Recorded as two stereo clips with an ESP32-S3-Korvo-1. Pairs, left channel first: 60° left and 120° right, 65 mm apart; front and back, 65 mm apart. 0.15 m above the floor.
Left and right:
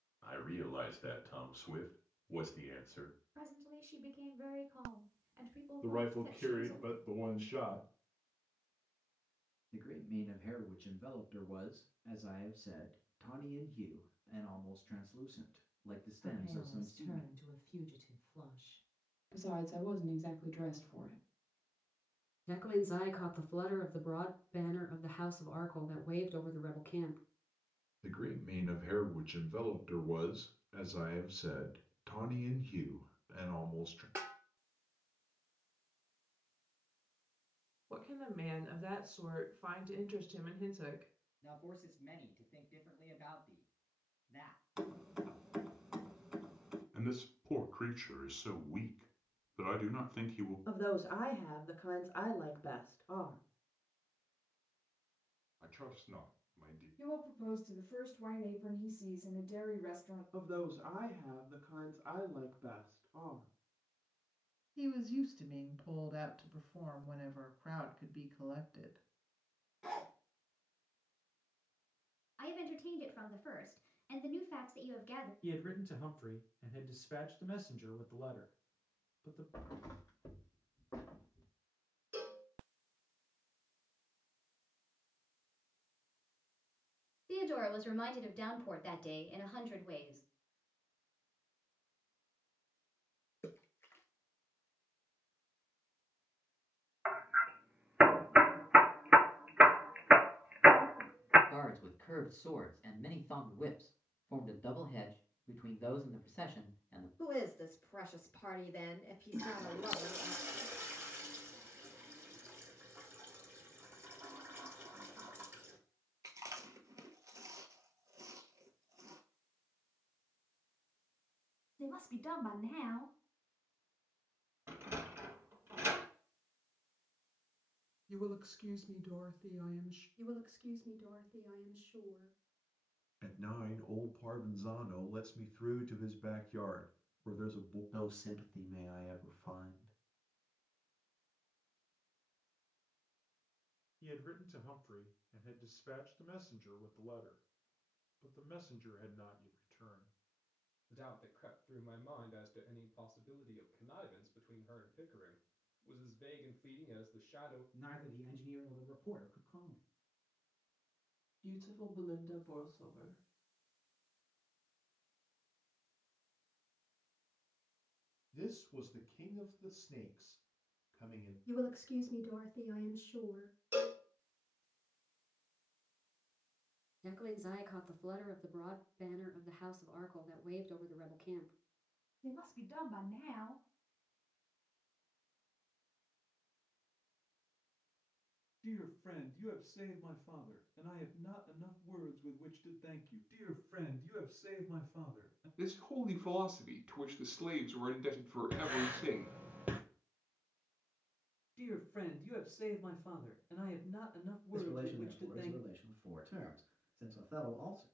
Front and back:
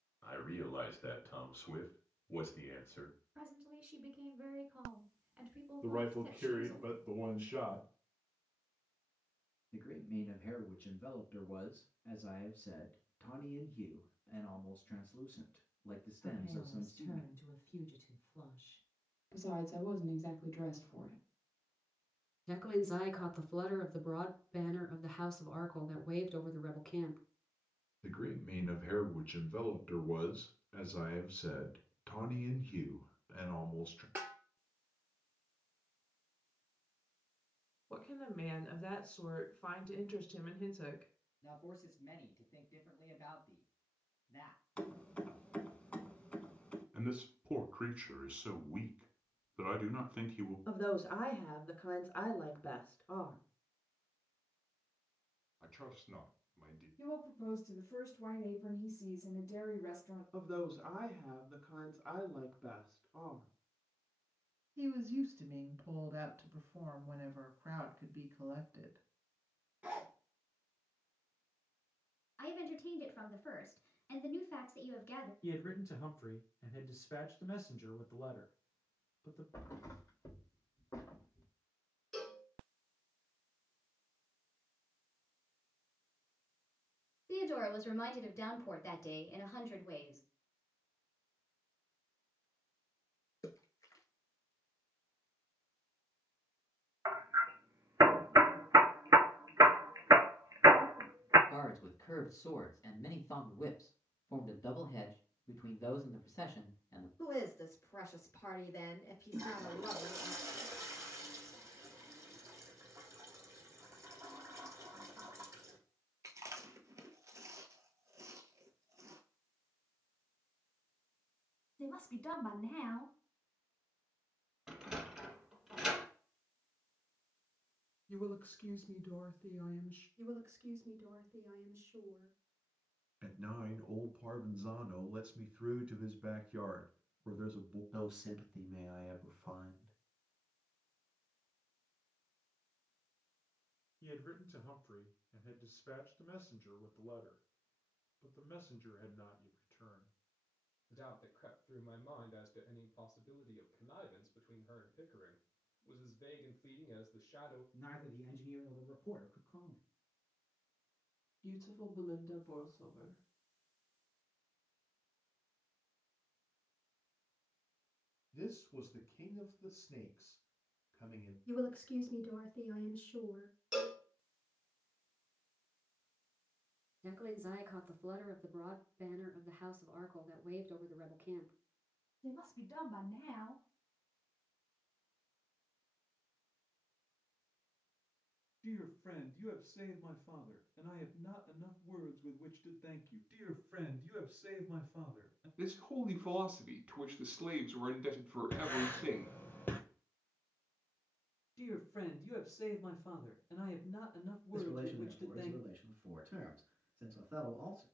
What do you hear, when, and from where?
0.2 s a man speaking: 30° left, 2.5 m
3.4 s a woman speaking: 120° right, 1.9 m
5.8 s a man speaking: 160° left, 1.4 m
9.7 s a man speaking: 5° left, 1.2 m
16.2 s a woman speaking: 25° left, 1.9 m
19.3 s a woman speaking: 25° left, 2.5 m
22.5 s a woman speaking: 75° left, 1.3 m
28.0 s a man speaking: 50° right, 1.4 m
34.1 s a snare drum: 140° right, 1.4 m
37.9 s a woman speaking: 60° right, 1.3 m
41.4 s a man speaking: straight ahead, 3.5 m
44.8 s keys jangling: 40° right, 0.7 m
46.9 s a man speaking: 165° left, 1.0 m
50.7 s a woman speaking: 45° left, 1.2 m
55.6 s a man speaking: 90° right, 1.4 m
57.0 s a woman speaking: straight ahead, 2.5 m
60.3 s a woman speaking: 105° right, 1.3 m
64.8 s a woman speaking: 160° left, 1.4 m
69.8 s a zipper: 155° left, 1.4 m
72.4 s a woman speaking: 15° left, 1.6 m
75.4 s a man speaking: 15° left, 2 m
79.5 s a thud: 25° left, 2 m
82.1 s a cowbell: 85° right, 1.0 m
87.3 s a woman speaking: 5° right, 2 m
93.4 s a splash: 15° left, 0.8 m
97.0 s hammering: 165° left, 0.5 m
101.5 s a man speaking: straight ahead, 2.5 m
107.2 s a woman speaking: 10° left, 3 m
109.3 s a toilet flushing: 165° right, 1.5 m
116.2 s chewing: 145° right, 0.7 m
121.8 s a woman speaking: 35° left, 1.4 m
124.7 s a sliding door: 105° right, 1.5 m
128.1 s a woman speaking: 45° right, 1.4 m
130.2 s a woman speaking: 175° right, 1.7 m
133.2 s a man speaking: 120° left, 1.2 m
137.9 s a man speaking: 115° left, 1.6 m
144.0 s a man speaking: 40° left, 2.5 m
150.9 s a man speaking: straight ahead, 1.9 m
157.7 s a man speaking: 20° left, 2.5 m
161.4 s a woman speaking: straight ahead, 2.5 m
168.3 s a man speaking: 30° left, 3.5 m
171.5 s a woman speaking: 50° left, 1.7 m
173.7 s a cowbell: 110° right, 1.0 m
177.0 s a woman speaking: 165° left, 1.1 m
182.2 s a woman speaking: 5° right, 2.5 m
188.6 s a man speaking: 40° left, 3 m
193.3 s a man speaking: 135° right, 2 m
195.6 s a man speaking: 165° right, 1.0 m
198.5 s writing: 60° right, 1.0 m
201.6 s a man speaking: straight ahead, 2.5 m
204.5 s a man speaking: 165° right, 1.7 m